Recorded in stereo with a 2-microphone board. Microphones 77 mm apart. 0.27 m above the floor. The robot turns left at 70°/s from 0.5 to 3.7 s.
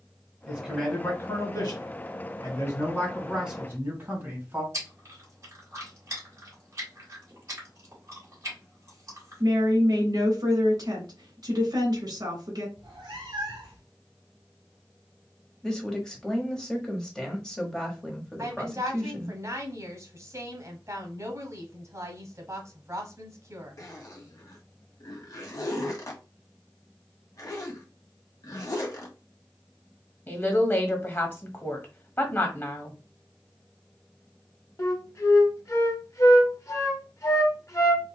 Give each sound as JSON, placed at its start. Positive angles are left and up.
{"t": 0.5, "sound": "a man speaking", "azimuth_deg": -165, "distance_m": 2.5}
{"t": 4.7, "sound": "chewing", "side_deg": -40, "distance_m": 3.0}
{"t": 9.4, "sound": "a woman speaking", "side_deg": -55, "distance_m": 2.5}
{"t": 12.8, "sound": "a cat meowing", "side_deg": -75, "distance_m": 2.5}
{"t": 15.6, "sound": "a woman speaking", "side_deg": 10, "distance_m": 1.1}
{"t": 18.4, "sound": "a woman speaking", "side_deg": -40, "distance_m": 1.3}
{"t": 23.8, "sound": "a zipper", "side_deg": 45, "distance_m": 1.3}
{"t": 30.3, "sound": "a woman speaking", "side_deg": 30, "distance_m": 1.4}
{"t": 34.8, "sound": "a flute", "side_deg": 40, "distance_m": 0.9}